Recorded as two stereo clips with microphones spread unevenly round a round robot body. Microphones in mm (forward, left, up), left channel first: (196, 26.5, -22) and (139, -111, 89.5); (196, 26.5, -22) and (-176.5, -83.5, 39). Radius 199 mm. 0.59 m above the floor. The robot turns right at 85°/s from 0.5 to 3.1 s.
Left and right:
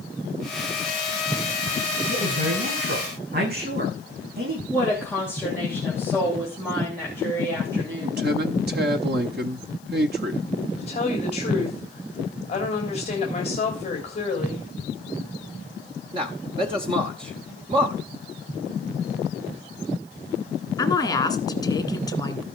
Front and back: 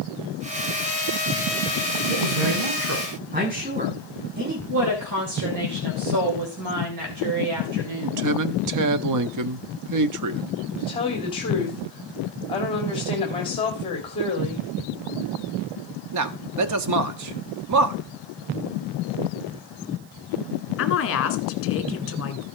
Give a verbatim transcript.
It was very natural, I'm sure. Any what a consternation of soul was mine that dreary afternoon. Lieutenant Tad Lincoln, Patriot. To tell you the truth, I don't understand it myself very clearly. Now, let us march. March. Am I asked to take him to my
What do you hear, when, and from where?
2.1 s a man speaking: straight behind, 7.5 m; by 4.6 s 95° right, 7.5 m
4.7 s a woman speaking: 145° left, 3 m
8.0 s a man speaking: 165° right, 0.6 m
10.8 s a woman speaking: 90° left, 2.5 m
16.1 s a man speaking: 155° left, 0.8 m
20.8 s a woman speaking: 60° left, 1.9 m